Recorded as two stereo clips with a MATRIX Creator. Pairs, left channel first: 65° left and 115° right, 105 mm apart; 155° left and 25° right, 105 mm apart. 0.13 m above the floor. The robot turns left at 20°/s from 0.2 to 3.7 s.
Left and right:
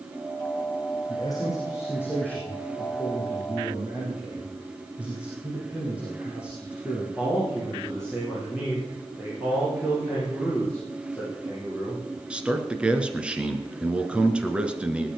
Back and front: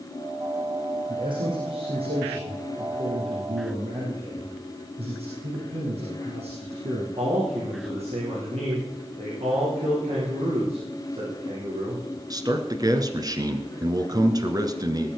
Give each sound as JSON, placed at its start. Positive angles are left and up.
{"t": 1.1, "sound": "a man speaking", "azimuth_deg": 20, "distance_m": 5.5}
{"t": 7.2, "sound": "a man speaking", "azimuth_deg": -15, "distance_m": 8.0}
{"t": 12.3, "sound": "a man speaking", "azimuth_deg": -40, "distance_m": 1.7}